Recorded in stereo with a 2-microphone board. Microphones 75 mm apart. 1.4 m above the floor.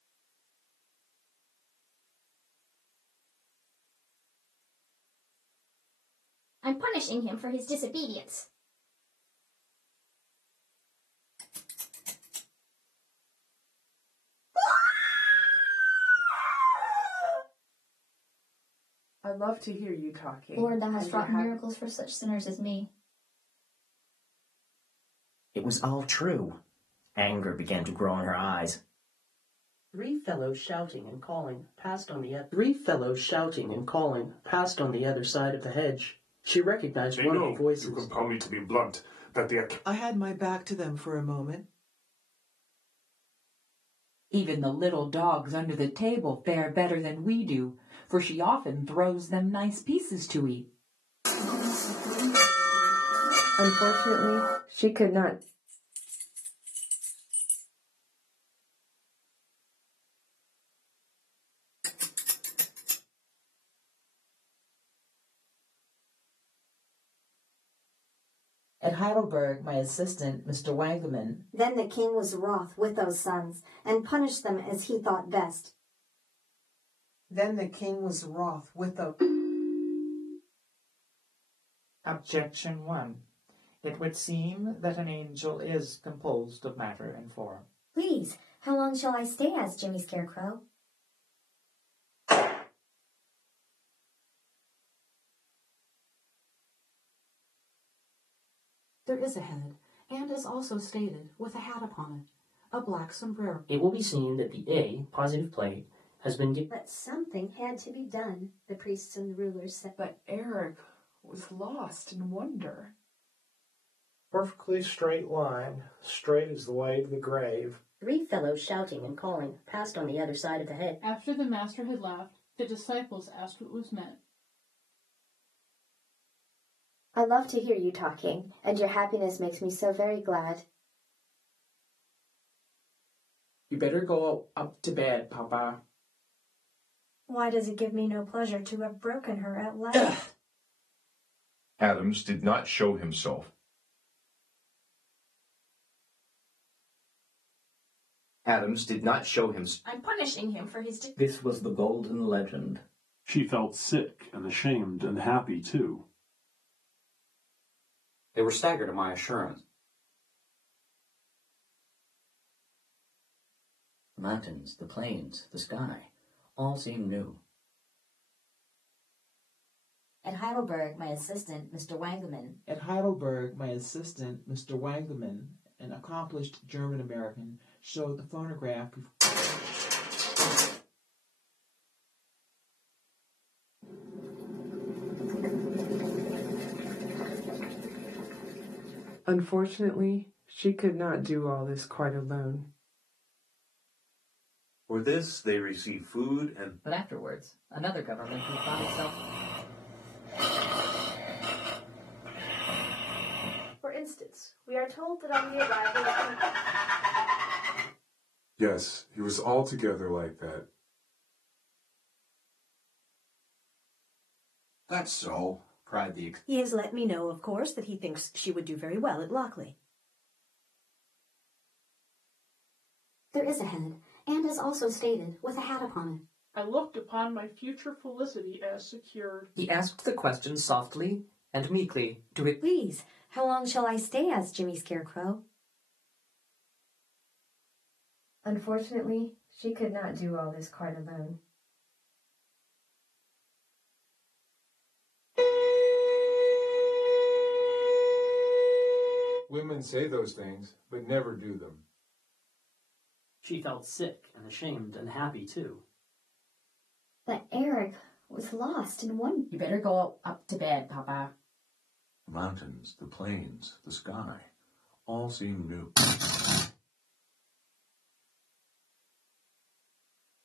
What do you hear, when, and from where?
6.6 s a woman speaking: 55° right (ahead or behind), 0.5 m
11.4 s scissors: 15° right (ahead or behind), 1.4 m
14.6 s a scream: 40° right (ahead or behind), 0.5 m
19.2 s a woman speaking: 40° left (ahead or behind), 0.7 m
20.6 s a woman speaking: 65° left (ahead or behind), 1.0 m
25.6 s a man speaking: 40° left (ahead or behind), 0.5 m
29.9 s a woman speaking: 50° left (ahead or behind), 1.1 m
32.5 s a woman speaking: 65° left (ahead or behind), 0.8 m
37.2 s a man speaking: 70° left (ahead or behind), 0.9 m
39.9 s a woman speaking: 10° right (ahead or behind), 0.6 m
44.3 s a woman speaking: 45° right (ahead or behind), 0.5 m
51.2 s a chime: 45° left (ahead or behind), 0.5 m
53.6 s a woman speaking: 40° right (ahead or behind), 0.5 m
55.4 s keys jangling: 10° left (ahead or behind), 0.7 m
61.8 s scissors: 35° right (ahead or behind), 0.8 m
68.8 s a woman speaking: 60° right (ahead or behind), 1.1 m
71.5 s a woman speaking: 60° right (ahead or behind), 0.8 m
77.3 s a woman speaking: 40° left (ahead or behind), 1.2 m
79.2 s a ringtone: 40° right (ahead or behind), 1.1 m
82.0 s a man speaking: 85° right, 0.7 m
88.0 s a woman speaking: 60° left (ahead or behind), 0.9 m
92.3 s a gunshot: 40° left (ahead or behind), 1.1 m
99.1 s a woman speaking: 45° left (ahead or behind), 0.7 m
103.7 s a man speaking: 70° right (ahead or behind), 0.9 m
106.7 s a woman speaking: 50° left (ahead or behind), 1.2 m
110.0 s a woman speaking: 30° right (ahead or behind), 0.9 m
114.3 s a man speaking: 40° left (ahead or behind), 1.0 m
118.0 s a woman speaking: 40° right (ahead or behind), 0.9 m
121.0 s a woman speaking: 80° left, 0.6 m
127.2 s a woman speaking: 60° right (ahead or behind), 0.7 m
133.7 s a woman speaking: 70° left (ahead or behind), 0.8 m
137.3 s a woman speaking: 30° left (ahead or behind), 1.1 m
139.9 s a gasp: 20° right (ahead or behind), 0.9 m
141.8 s a man speaking: 20° right (ahead or behind), 0.8 m
148.5 s a man speaking: 55° left (ahead or behind), 0.9 m
149.8 s a woman speaking: 65° left (ahead or behind), 1.2 m
151.2 s a man speaking: 45° left (ahead or behind), 1.2 m
153.3 s a man speaking: 25° left (ahead or behind), 0.8 m
158.4 s a man speaking: 45° left (ahead or behind), 1.2 m
164.2 s a man speaking: 60° right (ahead or behind), 1.0 m
170.2 s a woman speaking: 30° left (ahead or behind), 1.2 m
172.7 s a woman speaking: 20° left (ahead or behind), 0.5 m
179.2 s a cupboard door: 40° right (ahead or behind), 1.4 m
183.8 s boiling: 35° right (ahead or behind), 1.2 m
189.3 s a woman speaking: 25° right (ahead or behind), 0.6 m
194.9 s a man speaking: 50° left (ahead or behind), 0.9 m
196.8 s a man speaking: 40° left (ahead or behind), 0.8 m
198.2 s snoring: 35° right (ahead or behind), 0.7 m
203.8 s a woman speaking: 40° left (ahead or behind), 1.0 m
205.3 s a squeak: 20° left (ahead or behind), 0.6 m
208.6 s a man speaking: 55° right (ahead or behind), 1.0 m
214.9 s a man speaking: 60° left (ahead or behind), 1.0 m
216.5 s a woman speaking: 25° right (ahead or behind), 0.5 m
223.3 s a woman speaking: 40° left (ahead or behind), 1.0 m
226.6 s a woman speaking: 70° right (ahead or behind), 0.7 m
229.6 s a man speaking: 45° right (ahead or behind), 0.6 m
232.6 s a woman speaking: 5° left (ahead or behind), 0.6 m
238.4 s a woman speaking: 35° left (ahead or behind), 1.2 m
245.4 s a violin: 10° left (ahead or behind), 1.2 m
249.5 s a man speaking: 65° right (ahead or behind), 0.9 m
253.4 s a man speaking: 50° left (ahead or behind), 0.9 m
257.3 s a woman speaking: 75° left (ahead or behind), 1.1 m
259.5 s a woman speaking: 60° right (ahead or behind), 1.2 m
262.3 s a man speaking: 55° left (ahead or behind), 0.7 m
266.0 s a drill: 85° right, 0.6 m